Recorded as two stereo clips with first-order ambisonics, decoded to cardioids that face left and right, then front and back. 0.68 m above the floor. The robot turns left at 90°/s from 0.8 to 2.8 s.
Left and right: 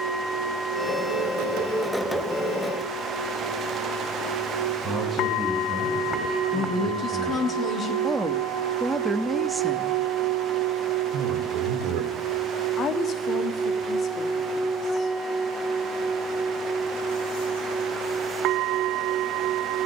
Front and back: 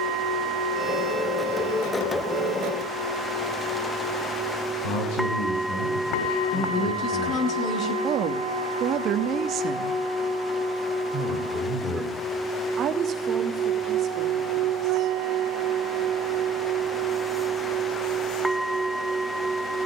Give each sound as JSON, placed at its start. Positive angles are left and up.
{"t": 4.8, "sound": "a man speaking", "azimuth_deg": -15, "distance_m": 6.0}
{"t": 6.5, "sound": "a woman speaking", "azimuth_deg": 35, "distance_m": 1.6}
{"t": 8.0, "sound": "a woman speaking", "azimuth_deg": -165, "distance_m": 0.6}
{"t": 11.1, "sound": "a man speaking", "azimuth_deg": -100, "distance_m": 1.8}
{"t": 12.8, "sound": "a woman speaking", "azimuth_deg": 140, "distance_m": 1.1}